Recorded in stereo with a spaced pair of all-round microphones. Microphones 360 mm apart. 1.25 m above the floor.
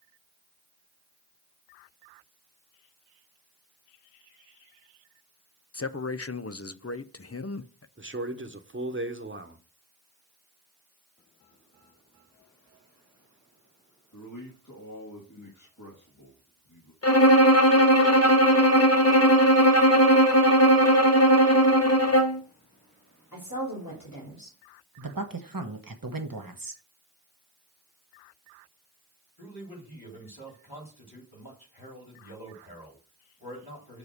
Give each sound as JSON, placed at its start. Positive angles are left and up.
{"t": 5.7, "sound": "a man speaking", "side_deg": 40, "distance_m": 0.6}
{"t": 8.0, "sound": "a man speaking", "side_deg": -35, "distance_m": 0.8}
{"t": 14.1, "sound": "a man speaking", "side_deg": 60, "distance_m": 1.7}
{"t": 17.0, "sound": "a violin", "side_deg": 45, "distance_m": 0.7}
{"t": 23.3, "sound": "a woman speaking", "side_deg": 80, "distance_m": 3.5}
{"t": 25.0, "sound": "a man speaking", "side_deg": -65, "distance_m": 1.2}
{"t": 29.4, "sound": "a man speaking", "side_deg": 85, "distance_m": 4.0}